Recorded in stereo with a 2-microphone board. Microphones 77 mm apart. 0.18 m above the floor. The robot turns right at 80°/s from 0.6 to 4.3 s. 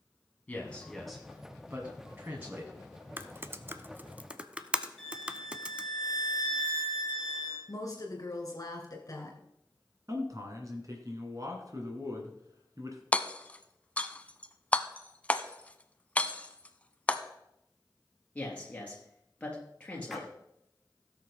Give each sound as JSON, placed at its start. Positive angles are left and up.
{"t": 0.5, "sound": "a man speaking", "side_deg": 20, "distance_m": 1.8}
{"t": 3.2, "sound": "typing on a keyboard", "side_deg": -25, "distance_m": 0.5}
{"t": 5.0, "sound": "a violin", "side_deg": 0, "distance_m": 6.5}
{"t": 7.7, "sound": "a woman speaking", "side_deg": 50, "distance_m": 2.5}
{"t": 10.1, "sound": "a man speaking", "side_deg": -45, "distance_m": 1.9}
{"t": 13.1, "sound": "hammering", "side_deg": 20, "distance_m": 0.6}
{"t": 18.4, "sound": "a man speaking", "side_deg": 15, "distance_m": 3.0}
{"t": 20.1, "sound": "a splash", "side_deg": -5, "distance_m": 1.3}